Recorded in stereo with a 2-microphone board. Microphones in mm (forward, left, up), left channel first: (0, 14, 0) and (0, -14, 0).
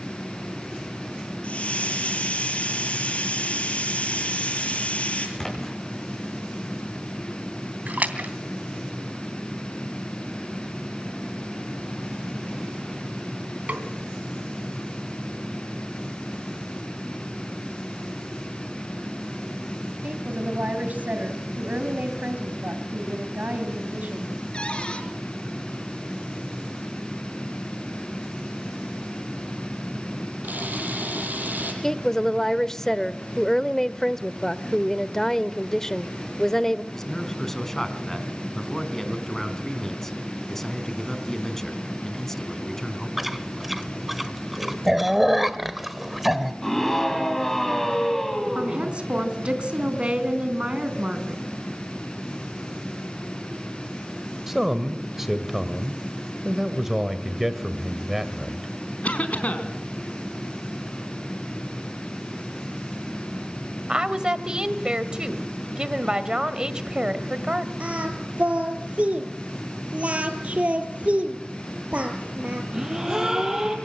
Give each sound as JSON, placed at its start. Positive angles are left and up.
{"t": 1.4, "sound": "a hiss", "side_deg": 50, "distance_m": 6.5}
{"t": 5.4, "sound": "a splash", "side_deg": 15, "distance_m": 6.5}
{"t": 7.9, "sound": "a splash", "side_deg": -70, "distance_m": 3.0}
{"t": 13.7, "sound": "a snare drum", "side_deg": -65, "distance_m": 3.0}
{"t": 20.0, "sound": "a woman speaking", "side_deg": -65, "distance_m": 3.0}
{"t": 24.5, "sound": "a cupboard door", "side_deg": 40, "distance_m": 5.0}
{"t": 30.4, "sound": "a camera shutter", "side_deg": -80, "distance_m": 7.5}
{"t": 31.8, "sound": "a woman speaking", "side_deg": 20, "distance_m": 0.9}
{"t": 36.9, "sound": "a man speaking", "side_deg": 10, "distance_m": 3.5}
{"t": 43.2, "sound": "chewing", "side_deg": -5, "distance_m": 1.5}
{"t": 46.6, "sound": "a scream", "side_deg": 10, "distance_m": 3.0}
{"t": 48.5, "sound": "a woman speaking", "side_deg": -40, "distance_m": 4.0}
{"t": 54.5, "sound": "a man speaking", "side_deg": -10, "distance_m": 1.7}
{"t": 59.0, "sound": "a cough", "side_deg": 60, "distance_m": 4.0}
{"t": 63.9, "sound": "a woman speaking", "side_deg": -30, "distance_m": 1.7}
{"t": 67.8, "sound": "singing", "side_deg": -50, "distance_m": 3.0}
{"t": 72.7, "sound": "a gasp", "side_deg": -25, "distance_m": 5.0}